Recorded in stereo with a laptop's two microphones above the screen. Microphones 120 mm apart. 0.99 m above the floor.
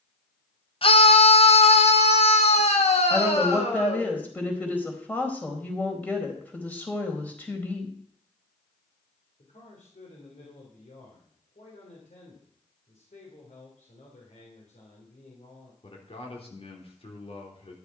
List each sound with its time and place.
0.8 s a scream: 50° left (ahead or behind), 1.0 m; by 4.1 s 60° left (ahead or behind), 2.5 m
3.1 s a woman speaking: 15° left (ahead or behind), 4 m
9.4 s a man speaking: 80° left, 3 m
15.8 s a man speaking: 55° left (ahead or behind), 2.5 m